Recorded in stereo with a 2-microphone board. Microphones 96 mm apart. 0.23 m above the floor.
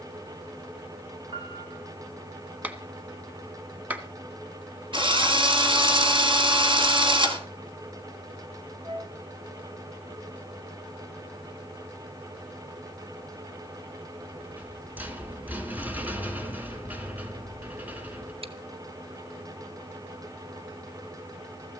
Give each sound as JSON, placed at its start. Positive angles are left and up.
{"t": 1.3, "sound": "a piano", "side_deg": -55, "distance_m": 4.5}
{"t": 2.6, "sound": "a clap", "side_deg": -15, "distance_m": 1.8}
{"t": 4.9, "sound": "a drill", "side_deg": -55, "distance_m": 2.5}
{"t": 8.8, "sound": "a flute", "side_deg": -60, "distance_m": 8.5}
{"t": 14.3, "sound": "a rattle", "side_deg": -20, "distance_m": 3.0}
{"t": 18.4, "sound": "chewing", "side_deg": -75, "distance_m": 1.2}